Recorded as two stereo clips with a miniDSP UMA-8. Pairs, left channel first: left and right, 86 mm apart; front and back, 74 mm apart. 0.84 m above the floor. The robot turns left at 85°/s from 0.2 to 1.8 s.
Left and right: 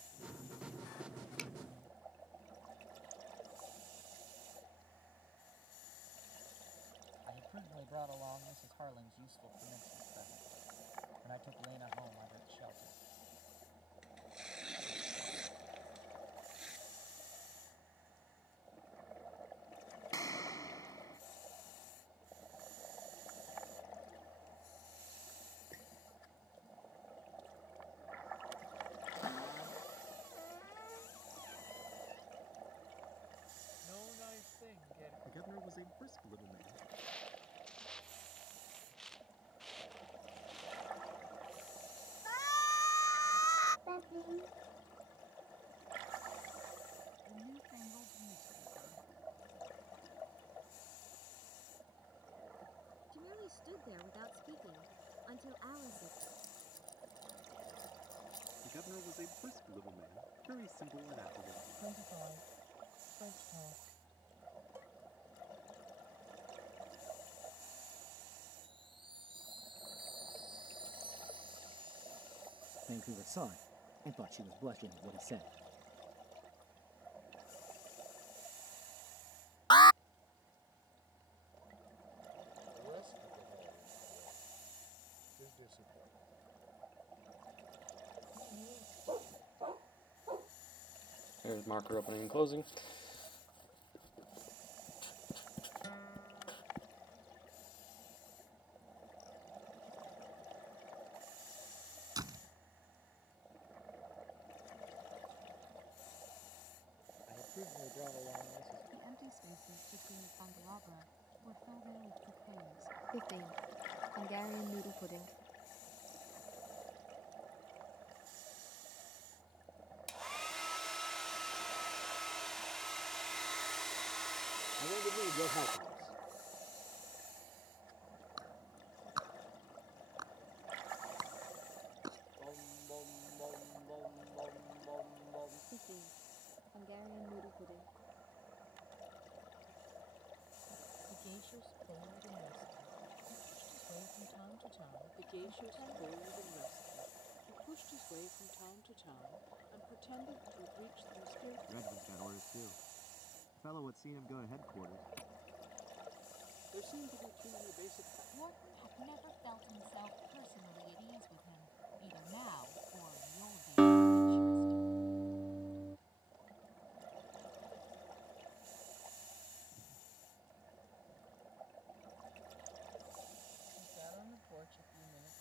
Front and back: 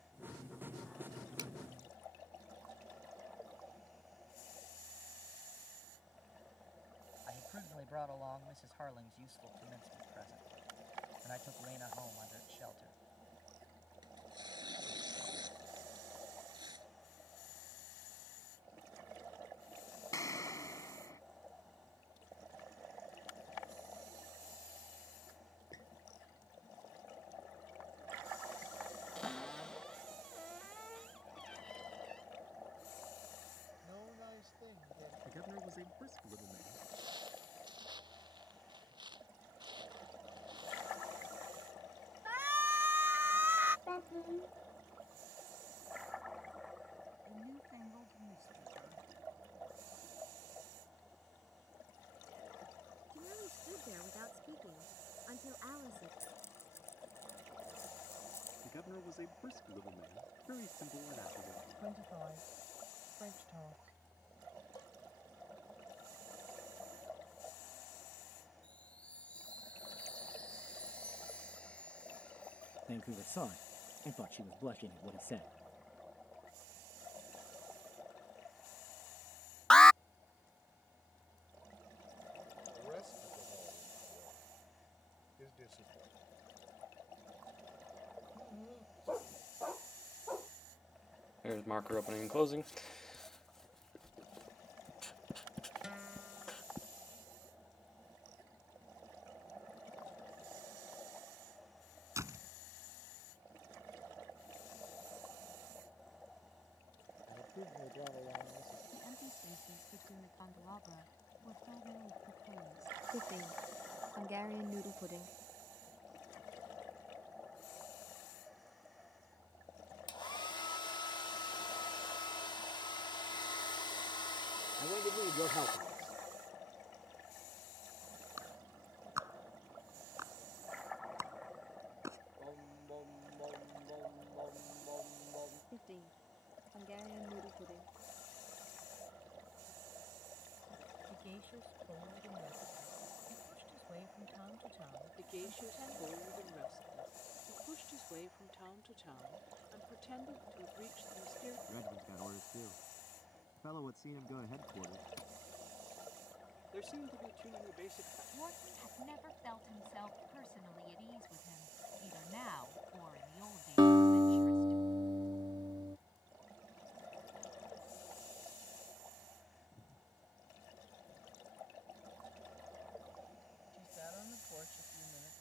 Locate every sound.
1.4 s a finger snap: 175° left; by 1.5 s 165° left
7.3 s a man speaking: 95° right
14.0 s tearing paper: 170° right
20.1 s an explosion: 40° left
25.7 s a squeak: 35° right
29.1 s a cupboard door: 75° left
33.8 s a woman speaking: 160° right
35.2 s a man speaking: 130° left
36.9 s footsteps: 165° left; by 42.5 s 175° right
42.2 s a shout: 130° left
43.9 s a child speaking: 65° right
47.3 s a woman speaking: 135° right
53.1 s a woman speaking: 130° right
56.2 s keys jangling: 55° left
58.6 s a man speaking: 40° right
61.8 s a woman speaking: 110° right
64.8 s a cowbell: 30° right
68.6 s a chime: 75° right
72.9 s a man speaking: 55° right
79.7 s an alarm: 75° left
82.8 s a man speaking: 90° right
88.3 s a dog barking: 90° right
91.4 s writing: 85° left
95.8 s a guitar: 100° left
102.2 s a door slam: 130° right
107.3 s a man speaking: 10° left
108.9 s a woman speaking: 45° right
113.1 s a woman speaking: 135° left
120.1 s a hair dryer: 5° left
124.8 s a man speaking: 90° left
128.4 s a clap: 130° right
132.4 s singing: 175° right
135.7 s a woman speaking: 100° right
141.1 s a woman speaking: 115° left
145.2 s a woman speaking: 80° left
151.7 s a man speaking: 40° left
155.2 s tapping: 25° left
156.7 s a man speaking: 95° right
158.3 s a woman speaking: 75° left
163.8 s a guitar: 165° right
169.7 s breathing: 70° right
173.7 s a woman speaking: 80° right